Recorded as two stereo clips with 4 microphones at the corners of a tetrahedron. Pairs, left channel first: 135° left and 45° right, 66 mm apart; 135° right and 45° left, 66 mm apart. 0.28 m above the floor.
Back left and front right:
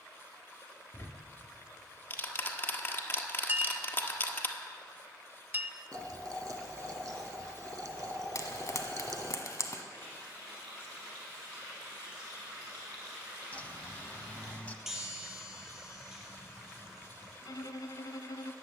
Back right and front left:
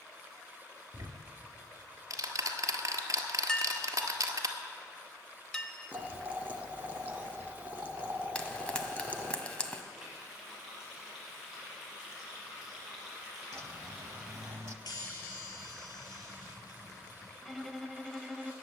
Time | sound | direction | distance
0.9 | ticking | 75° left | 1.4 m
3.5 | a clink | 65° right | 0.8 m
5.9 | boiling | 20° right | 1.2 m
8.3 | frying | 155° left | 1.3 m
9.9 | a running tap | 35° right | 6 m
13.5 | a bird | 75° left | 0.7 m
14.9 | a chime | 130° right | 2.5 m
17.4 | a violin | 135° left | 0.5 m